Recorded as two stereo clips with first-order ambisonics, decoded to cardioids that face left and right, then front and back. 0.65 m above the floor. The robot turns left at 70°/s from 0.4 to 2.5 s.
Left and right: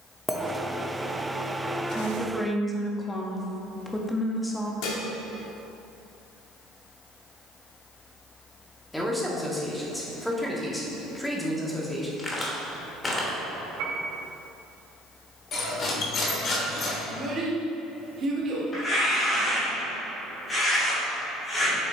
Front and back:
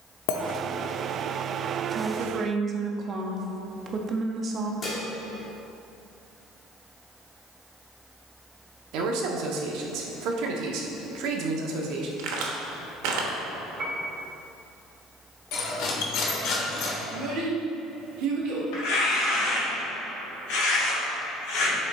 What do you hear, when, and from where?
0.3 s a clink: 5° right, 0.5 m
1.9 s a woman speaking: 160° right, 0.5 m; by 4.7 s 160° left, 0.5 m
4.8 s dishes clattering: 65° left, 0.9 m
8.9 s a man speaking: 175° left, 0.9 m
12.2 s a crack: 165° left, 1.1 m
13.8 s a piano: 90° right, 2 m
15.5 s cutlery clinking: 30° left, 1.0 m
17.1 s a child speaking: 150° right, 1.3 m
18.7 s tearing paper: 15° left, 2 m